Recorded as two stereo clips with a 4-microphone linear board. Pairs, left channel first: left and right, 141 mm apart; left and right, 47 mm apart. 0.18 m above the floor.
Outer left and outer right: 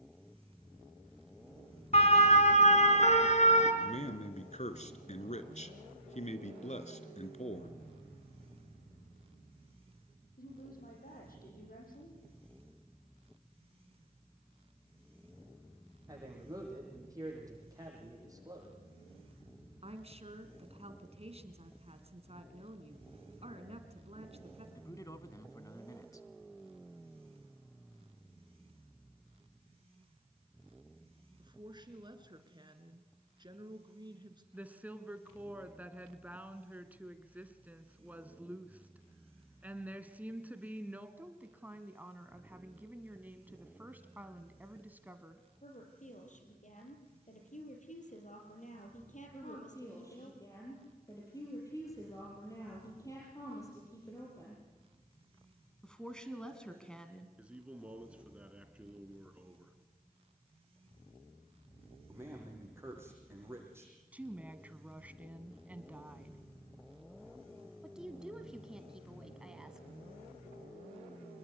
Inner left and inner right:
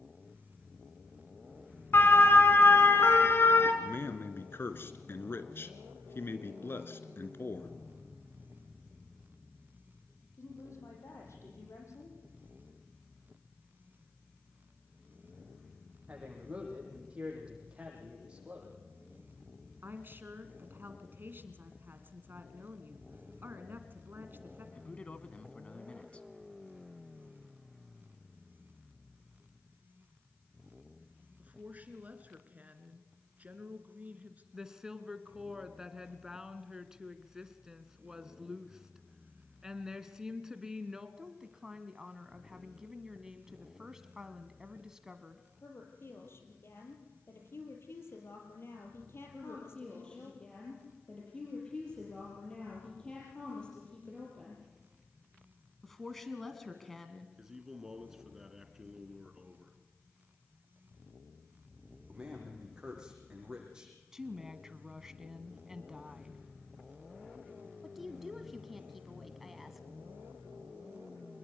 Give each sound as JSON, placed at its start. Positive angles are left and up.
{"t": 1.9, "sound": "a siren", "side_deg": 45, "distance_m": 2.0}
{"t": 3.8, "sound": "a man speaking", "side_deg": 50, "distance_m": 1.9}
{"t": 10.4, "sound": "a woman speaking", "side_deg": 70, "distance_m": 8.5}
{"t": 16.1, "sound": "a man speaking", "side_deg": -25, "distance_m": 7.0}
{"t": 19.8, "sound": "a woman speaking", "side_deg": -45, "distance_m": 2.0}
{"t": 24.8, "sound": "a man speaking", "side_deg": 25, "distance_m": 1.3}
{"t": 31.4, "sound": "a woman speaking", "side_deg": -30, "distance_m": 2.5}
{"t": 34.5, "sound": "a woman speaking", "side_deg": -10, "distance_m": 1.8}
{"t": 41.2, "sound": "a woman speaking", "side_deg": -10, "distance_m": 1.1}
{"t": 45.6, "sound": "a woman speaking", "side_deg": 55, "distance_m": 5.5}
{"t": 49.3, "sound": "a woman speaking", "side_deg": 20, "distance_m": 6.0}
{"t": 55.8, "sound": "a woman speaking", "side_deg": 5, "distance_m": 1.8}
{"t": 57.4, "sound": "a man speaking", "side_deg": -10, "distance_m": 2.5}
{"t": 62.1, "sound": "a man speaking", "side_deg": -15, "distance_m": 8.0}
{"t": 64.1, "sound": "a woman speaking", "side_deg": -10, "distance_m": 1.2}
{"t": 67.8, "sound": "a woman speaking", "side_deg": -5, "distance_m": 1.1}